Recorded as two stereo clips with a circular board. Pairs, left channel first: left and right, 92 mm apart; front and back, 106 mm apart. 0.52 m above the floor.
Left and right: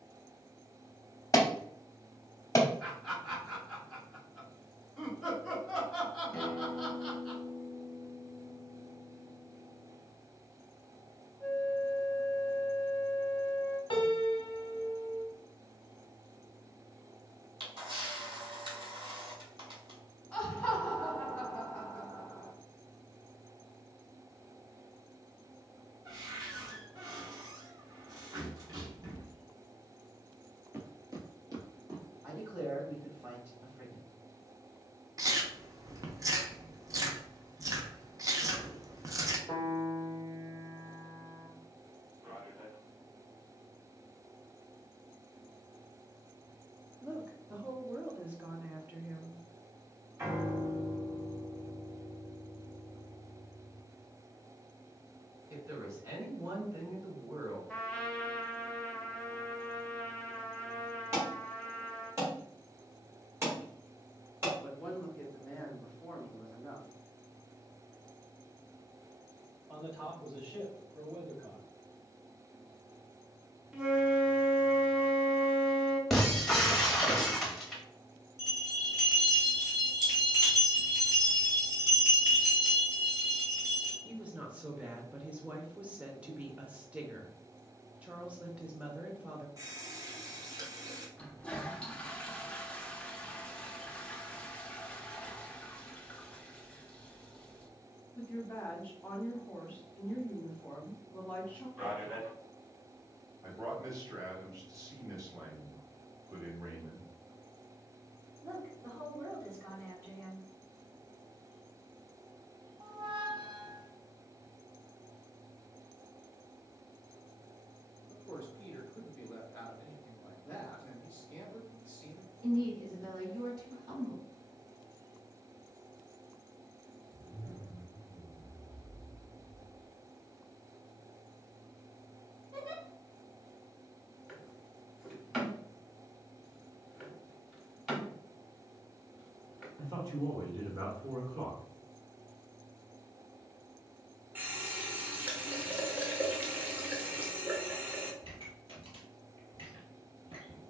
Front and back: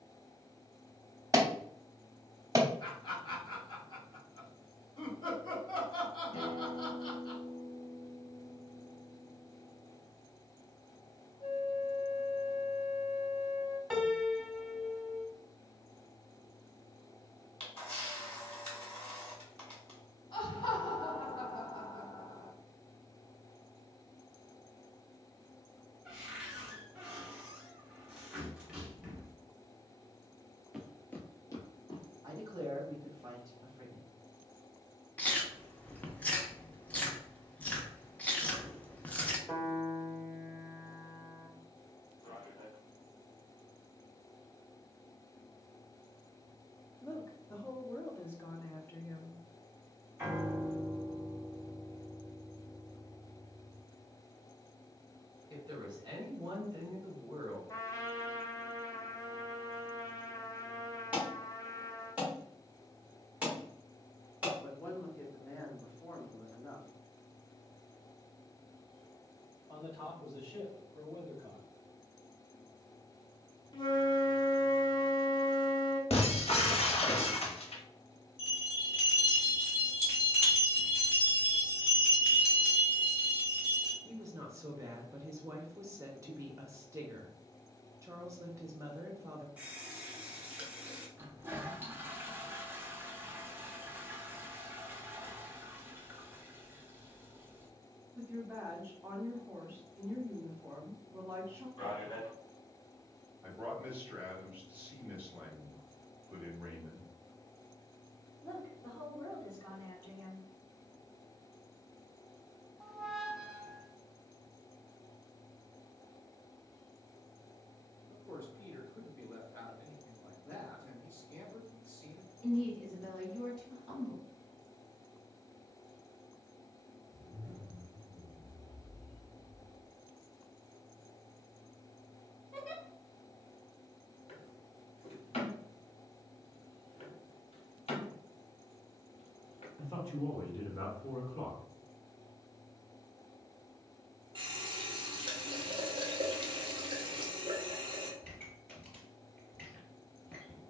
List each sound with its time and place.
1.3 s an alarm: 130° left, 0.6 m
2.8 s laughter: 5° right, 1.7 m
6.3 s a guitar: 10° left, 0.8 m
11.4 s a flute: 5° right, 0.8 m
13.9 s a piano: 95° left, 0.8 m
17.6 s a camera shutter: 75° right, 1.9 m
20.3 s laughter: 15° left, 1.1 m
26.1 s a cupboard door: 100° right, 1.2 m
30.7 s footsteps: 105° right, 0.5 m; by 32.1 s 45° right, 1.2 m
32.2 s a man speaking: 155° right, 0.9 m
35.2 s chewing: 70° right, 0.5 m
39.5 s a piano: 95° right, 1.3 m
42.2 s a man speaking: 25° right, 1.3 m
47.0 s a woman speaking: 40° right, 0.7 m
50.2 s a piano: 125° right, 1.5 m
55.5 s a woman speaking: 140° right, 1.5 m
57.7 s a trumpet: 20° left, 0.6 m
61.1 s an alarm: 115° right, 1.7 m
64.6 s a man speaking: 25° left, 0.8 m
69.7 s a man speaking: 15° right, 1.4 m
73.7 s a flute: 15° right, 0.6 m
76.1 s breaking glass: 5° left, 0.9 m
78.4 s a bell: 65° right, 1.9 m
84.0 s a woman speaking: 155° right, 0.7 m
89.6 s a running tap: 110° right, 0.7 m
91.2 s a toilet flushing: 150° left, 0.5 m
98.2 s a woman speaking: 140° left, 1.0 m
101.8 s a man speaking: 25° right, 1.6 m
103.4 s a man speaking: 115° right, 1.0 m
108.4 s a woman speaking: 50° right, 1.6 m
112.8 s a squeak: 90° right, 0.5 m
118.1 s a man speaking: 45° left, 1.3 m
122.4 s a woman speaking: 80° right, 1.8 m
127.1 s a zipper: 105° right, 1.5 m
132.5 s a giggle: 80° right, 1.3 m
134.3 s a drawer: 5° right, 1.1 m
139.8 s a man speaking: 55° right, 1.3 m
144.3 s a running tap: 155° right, 0.6 m
148.2 s a pop: 75° right, 1.7 m